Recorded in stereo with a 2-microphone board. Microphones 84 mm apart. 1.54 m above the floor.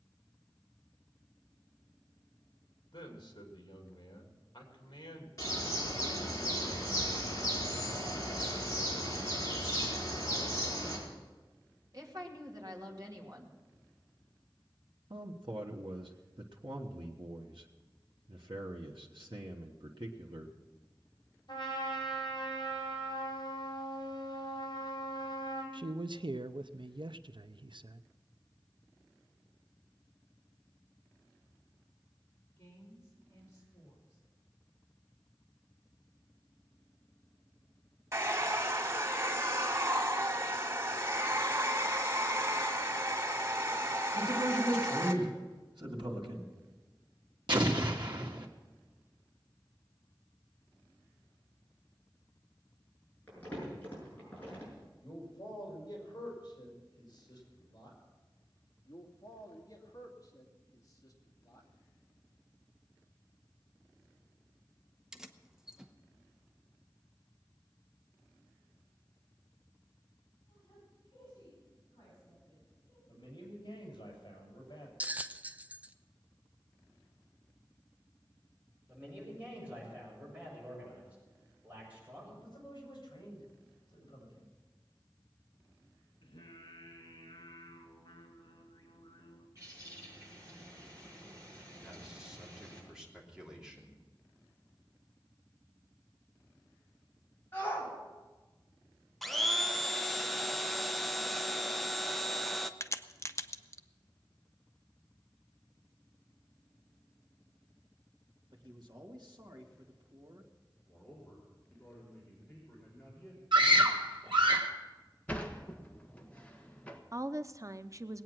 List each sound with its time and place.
2.9 s a man speaking: 60° left (ahead or behind), 3 m
5.4 s a bird: 40° left (ahead or behind), 4.5 m
11.9 s a woman speaking: 45° right (ahead or behind), 2.5 m
15.1 s a man speaking: 80° right, 1.2 m
21.5 s a trumpet: 60° left (ahead or behind), 4.5 m
25.7 s a man speaking: 70° right (ahead or behind), 0.5 m
32.5 s a woman speaking: 35° left (ahead or behind), 6 m
38.1 s a hair dryer: 35° right (ahead or behind), 2 m
44.1 s a man speaking: 70° right (ahead or behind), 3 m
47.5 s an explosion: 70° right (ahead or behind), 1.6 m
53.3 s crumpling: 20° left (ahead or behind), 7 m
55.0 s a man speaking: 50° left (ahead or behind), 6.5 m
58.9 s a man speaking: 45° left (ahead or behind), 2.5 m
65.1 s keys jangling: 5° right (ahead or behind), 0.7 m
70.5 s a woman speaking: 45° left (ahead or behind), 9 m
73.1 s a man speaking: 60° left (ahead or behind), 7 m
75.0 s a bell: 15° right (ahead or behind), 0.6 m
78.9 s a man speaking: 20° right (ahead or behind), 7.5 m
82.4 s a man speaking: 55° left (ahead or behind), 8.5 m
86.2 s singing: 80° left, 2.5 m
89.5 s a bird: 35° right (ahead or behind), 6 m
91.8 s a man speaking: 5° right (ahead or behind), 3 m
97.5 s a shout: 25° left (ahead or behind), 5.5 m
99.2 s a blender: 5° left (ahead or behind), 0.6 m
102.8 s a crack: 35° left (ahead or behind), 0.6 m
108.5 s a man speaking: 55° right (ahead or behind), 2 m
110.8 s a man speaking: 10° left (ahead or behind), 3.5 m
113.5 s a scream: 70° right (ahead or behind), 1.7 m
115.3 s a sliding door: 15° left (ahead or behind), 1.4 m
117.1 s a woman speaking: 40° right (ahead or behind), 0.6 m